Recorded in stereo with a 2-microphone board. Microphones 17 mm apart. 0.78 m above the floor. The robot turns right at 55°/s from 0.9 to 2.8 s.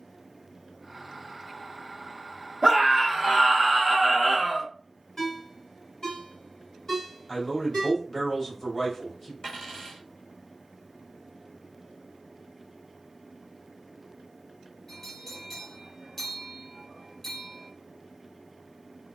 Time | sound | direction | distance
2.6 | a scream | 10° left (ahead or behind) | 1.3 m
5.2 | a ringtone | 25° left (ahead or behind) | 1.4 m
7.3 | a man speaking | 15° left (ahead or behind) | 2.0 m
9.4 | a dropped coin | 40° left (ahead or behind) | 2 m
14.9 | a bell | 15° left (ahead or behind) | 1.9 m